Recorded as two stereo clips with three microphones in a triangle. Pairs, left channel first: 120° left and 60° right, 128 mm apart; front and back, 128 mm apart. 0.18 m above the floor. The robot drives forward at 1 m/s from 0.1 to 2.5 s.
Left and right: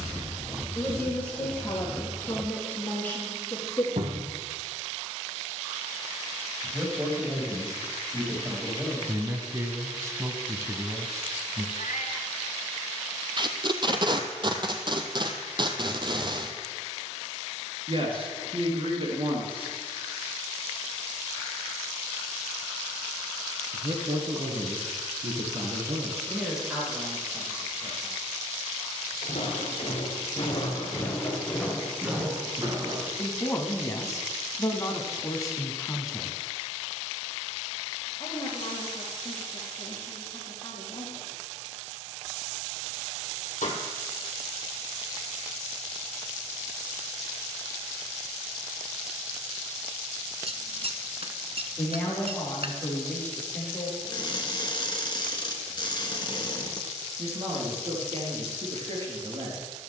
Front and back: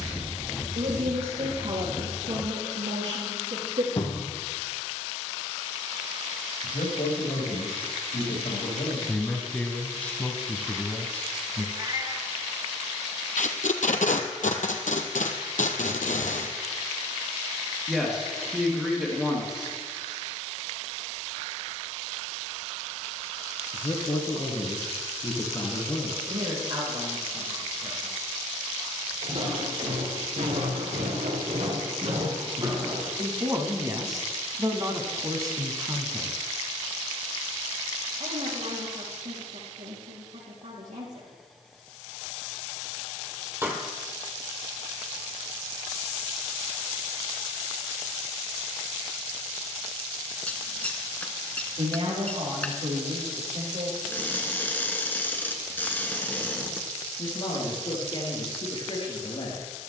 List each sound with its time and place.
0.8 s a woman speaking: 160° right, 4.5 m; by 3.9 s 165° right, 6.5 m
4.0 s a cupboard door: 45° right, 1.7 m
6.6 s a man speaking: 10° left, 5 m
9.1 s a man speaking: 60° right, 1.1 m
11.8 s a cat meowing: 125° left, 2 m
13.4 s tape being pulled: 10° right, 0.9 m
17.9 s a man speaking: 95° right, 3.5 m
23.7 s a man speaking: 50° right, 2 m
26.3 s a man speaking: 150° right, 4 m
29.2 s footsteps: 150° left, 4.5 m; by 33.1 s 120° right, 4 m
33.2 s a man speaking: 155° left, 1.3 m
38.2 s a woman speaking: 175° left, 4.5 m
43.6 s a pop: 110° left, 2 m
50.5 s scissors: 75° right, 1.0 m
51.8 s a man speaking: 165° right, 6 m
54.1 s crushing: 75° left, 1.6 m
57.2 s a man speaking: 40° right, 3.5 m